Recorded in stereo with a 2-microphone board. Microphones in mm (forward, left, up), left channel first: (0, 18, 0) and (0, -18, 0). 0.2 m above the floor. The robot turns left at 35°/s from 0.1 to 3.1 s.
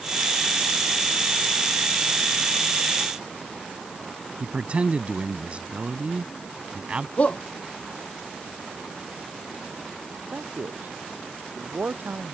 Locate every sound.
4.4 s a man speaking: 35° right (ahead or behind)
7.2 s a shout: 35° left (ahead or behind)
10.3 s a man speaking: 60° right (ahead or behind)